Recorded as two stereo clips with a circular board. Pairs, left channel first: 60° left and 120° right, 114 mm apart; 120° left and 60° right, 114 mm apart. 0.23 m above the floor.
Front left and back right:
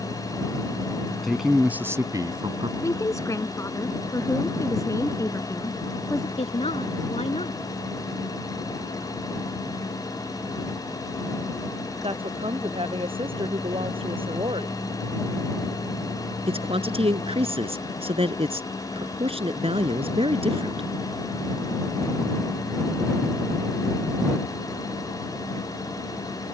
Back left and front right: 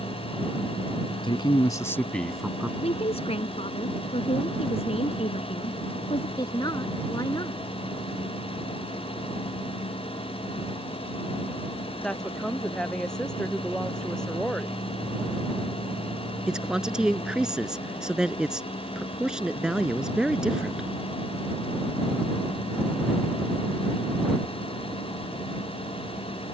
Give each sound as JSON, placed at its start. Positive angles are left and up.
{"t": 1.2, "sound": "a man speaking", "azimuth_deg": 150}
{"t": 2.8, "sound": "a woman speaking", "azimuth_deg": 115}
{"t": 6.4, "sound": "a woman speaking", "azimuth_deg": 70}
{"t": 12.0, "sound": "a woman speaking", "azimuth_deg": -155}
{"t": 16.5, "sound": "a man speaking", "azimuth_deg": -145}